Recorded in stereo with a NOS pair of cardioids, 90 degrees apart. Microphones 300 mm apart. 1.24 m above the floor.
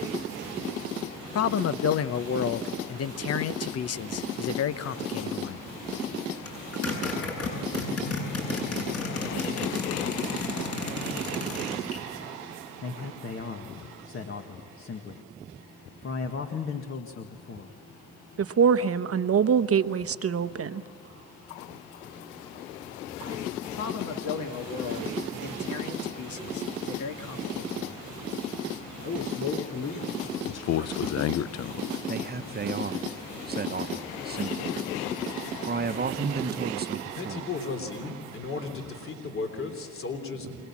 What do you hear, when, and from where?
1.4 s a man speaking: 50° left, 1.0 m
6.5 s a zipper: 50° left, 8 m
12.8 s a man speaking: 45° left, 1.9 m
18.4 s a woman speaking: 45° right, 0.9 m
23.8 s a man speaking: 65° left, 2 m
29.0 s a man speaking: 55° left, 2.5 m
30.5 s a man speaking: 55° left, 0.6 m
32.1 s a man speaking: 30° right, 1.1 m
37.0 s a man speaking: 40° left, 3.5 m